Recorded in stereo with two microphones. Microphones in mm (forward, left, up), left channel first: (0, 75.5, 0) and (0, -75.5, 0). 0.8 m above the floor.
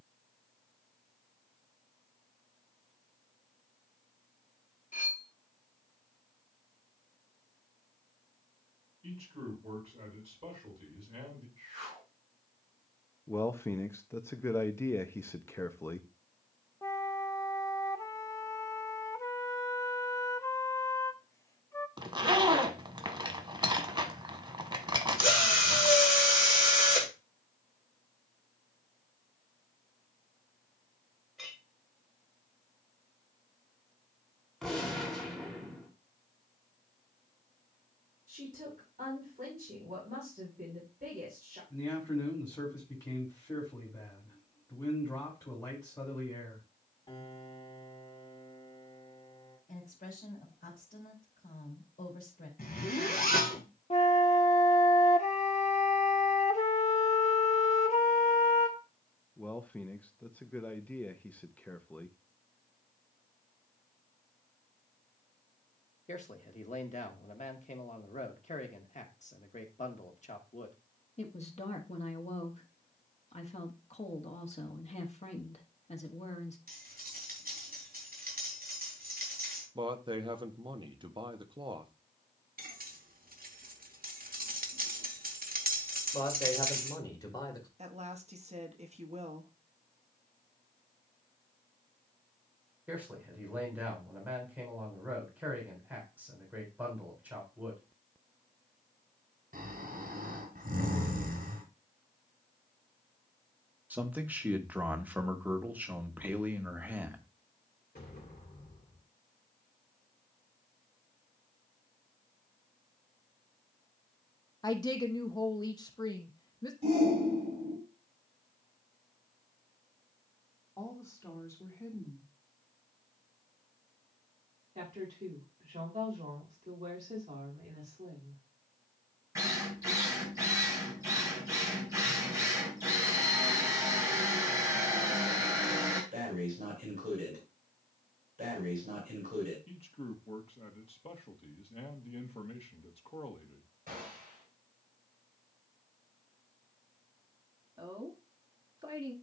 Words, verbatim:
Each group works at its specialties and... Well, Phoenix, that's a good idea, he said carefully. She took unflinching what must have been the biggest shock. In the afternoon, the surface became fearfully bad. The wind dropped to a light southerly air. An expression of obstinate calm overspread. Well, Phoenix, that's a good idea, he said carefully. Scarcely had he lain down when a man came along the road carrying an axe and a great bundle of chopped wood. It was dark when I awoke. I felt cold also and half frightened, as it were. And... But they haven't money to buy the cloth. But they haven't money to buy the... At last he said, if you will. Scarcely had he lain down when a man came along the road carrying an axe and a great bundle of chopped wood. Something she had drawn from her girdle shone palely in her hand. I dig a new hole each spring. All the stars were hidden. Chapter two. Jean Valjean still wears his arm in a sling. Batteries not included. Batteries not included. Each group works at its specialties and the information gets correlated. Oh? Fighting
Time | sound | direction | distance
4.9 | cutlery clinking | 60° left (ahead or behind) | 0.7 m
9.0 | a man speaking | 40° right (ahead or behind) | 5 m
11.6 | a whoosh | 45° right (ahead or behind) | 5 m
13.3 | a man speaking | 15° left (ahead or behind) | 0.5 m
16.8 | a flute | 20° left (ahead or behind) | 0.5 m
22.0 | a zipper | 30° right (ahead or behind) | 0.8 m
25.2 | a drill | 75° left (ahead or behind) | 3 m
31.4 | a clink | centre (ahead or behind) | 2 m
34.6 | a gunshot | centre (ahead or behind) | 2.5 m
38.3 | a woman speaking | 60° right (ahead or behind) | 5.5 m
41.7 | a man speaking | 25° left (ahead or behind) | 1.9 m
47.1 | a piano | 35° left (ahead or behind) | 2.5 m
49.7 | a woman speaking | 80° left | 3 m
52.6 | a zipper | 75° left (ahead or behind) | 1.9 m
53.9 | a flute | 50° left (ahead or behind) | 1.0 m
59.4 | a man speaking | 10° left (ahead or behind) | 0.6 m
66.1 | a man speaking | 50° left (ahead or behind) | 1.3 m
71.2 | a woman speaking | 45° left (ahead or behind) | 1.4 m
76.7 | cutlery clinking | 75° right (ahead or behind) | 3 m
79.8 | a man speaking | 35° right (ahead or behind) | 0.8 m
82.6 | cutlery clinking | 75° right (ahead or behind) | 0.9 m
86.1 | a man speaking | 25° left (ahead or behind) | 2.5 m
87.8 | a woman speaking | 50° right (ahead or behind) | 1.1 m
92.9 | a man speaking | 10° right (ahead or behind) | 3 m
99.5 | snoring | 75° right (ahead or behind) | 1.9 m
103.9 | a man speaking | 10° right (ahead or behind) | 1.0 m
108.0 | an explosion | 70° left (ahead or behind) | 3 m
114.6 | a woman speaking | 25° left (ahead or behind) | 0.9 m
116.8 | a shout | 45° right (ahead or behind) | 6 m
120.8 | a woman speaking | 20° left (ahead or behind) | 1.7 m
124.8 | a woman speaking | 50° right (ahead or behind) | 6.5 m
129.3 | a drill | 20° right (ahead or behind) | 2.5 m
136.1 | breathing | 65° right (ahead or behind) | 4 m
139.7 | a man speaking | 40° left (ahead or behind) | 1.1 m
143.9 | a gunshot | 65° right (ahead or behind) | 5 m
147.8 | a woman speaking | 30° right (ahead or behind) | 1.6 m